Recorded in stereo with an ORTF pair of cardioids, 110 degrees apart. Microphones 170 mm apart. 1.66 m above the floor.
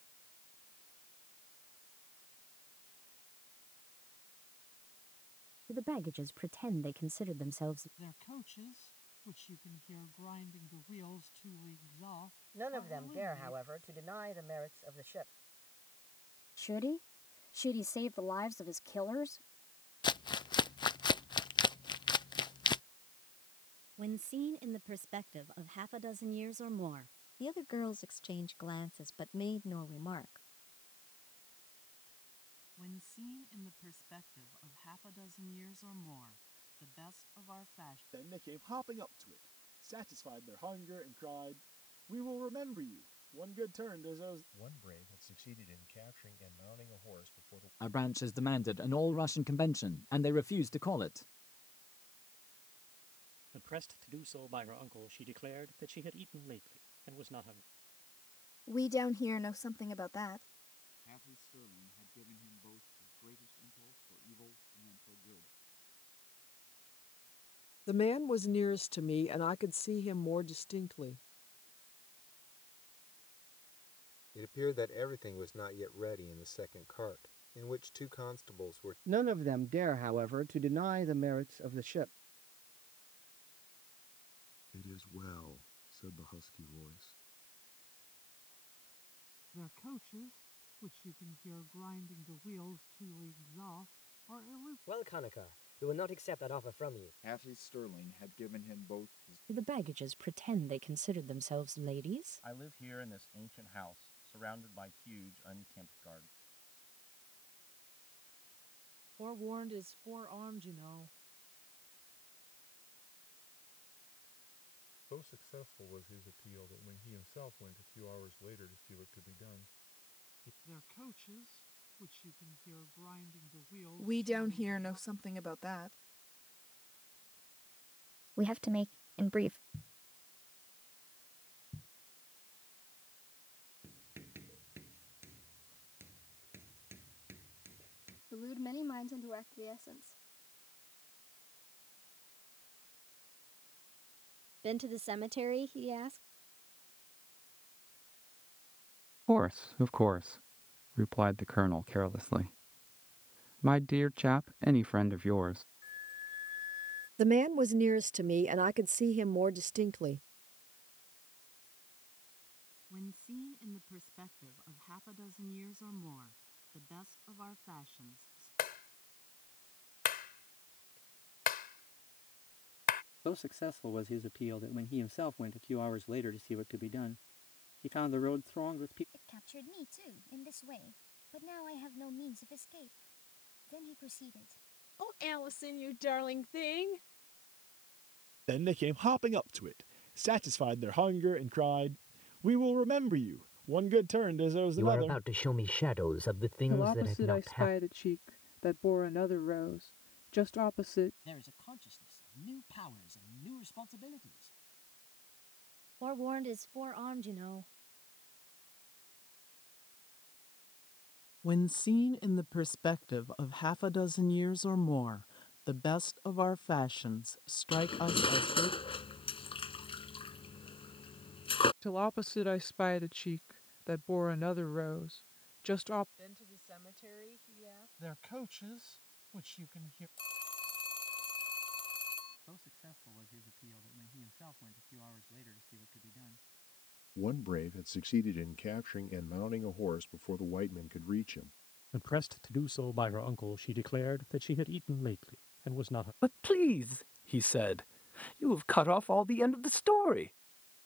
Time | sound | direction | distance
5.7 | a woman speaking | 15° right | ?
8.0 | a man speaking | 40° left | ?
12.5 | a man speaking | 15° right | ?
16.6 | a woman speaking | 20° left | ?
20.0 | crumpling | 25° left | ?
24.0 | a woman speaking | 45° right | ?
27.4 | a woman speaking | 30° left | ?
32.8 | a woman speaking | 5° left | ?
38.1 | a man speaking | 25° right | ?
44.5 | a man speaking | 55° left | ?
47.8 | a man speaking | 20° left | ?
53.5 | a man speaking | 50° right | ?
58.7 | a woman speaking | 20° left | ?
61.0 | a man speaking | 50° left | ?
67.9 | a woman speaking | 35° left | ?
74.3 | a man speaking | 25° left | ?
79.1 | a man speaking | 50° right | ?
84.7 | a man speaking | 25° left | ?
89.5 | a man speaking | 5° left | ?
94.9 | a man speaking | 45° left | ?
97.2 | a man speaking | 65° left | ?
99.5 | a woman speaking | 45° right | ?
102.4 | a man speaking | 5° left | ?
109.2 | a woman speaking | 35° right | ?
115.1 | a man speaking | 50° left | ?
120.7 | a man speaking | 5° left | ?
124.0 | a woman speaking | straight ahead | ?
128.4 | a woman speaking | 5° right | ?
129.7 | a thud | 5° left | ?
133.8 | writing | 15° right | ?
138.3 | a woman speaking | 20° left | ?
144.6 | a woman speaking | 35° right | ?
149.3 | a man speaking | 5° right | ?
155.8 | a flute | 50° left | ?
157.2 | a woman speaking | 50° right | ?
162.9 | a woman speaking | 5° right | ?
168.6 | a clap | 60° left | ?
173.2 | a man speaking | 40° left | ?
179.1 | a woman speaking | 60° left | ?
185.0 | a woman speaking | 60° left | ?
188.5 | a man speaking | 45° right | ?
194.8 | a man speaking | 10° left | ?
196.7 | a woman speaking | 70° left | ?
201.2 | a man speaking | 35° left | ?
206.0 | a woman speaking | 40° right | ?
211.4 | a woman speaking | 25° left | ?
217.7 | cutlery clinking | 30° left | ?
221.8 | a woman speaking | 5° left | ?
226.2 | a woman speaking | 5° right | ?
228.0 | a man speaking | 5° right | ?
230.2 | a phone ringing | 30° left | ?
232.5 | a man speaking | straight ahead | ?
237.2 | a man speaking | 50° left | ?
241.9 | a man speaking | 25° left | ?
246.2 | a man speaking | 10° left | ?